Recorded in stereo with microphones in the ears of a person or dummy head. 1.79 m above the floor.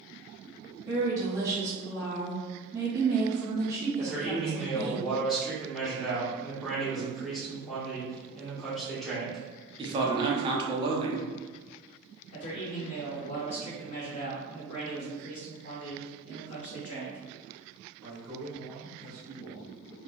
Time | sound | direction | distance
0.9 | a woman speaking | 20° right (ahead or behind) | 1.3 m
4.0 | a man speaking | centre (ahead or behind) | 1.2 m
9.8 | a man speaking | 25° right (ahead or behind) | 0.6 m
12.3 | a man speaking | 45° left (ahead or behind) | 0.7 m
18.0 | a man speaking | 20° right (ahead or behind) | 1.2 m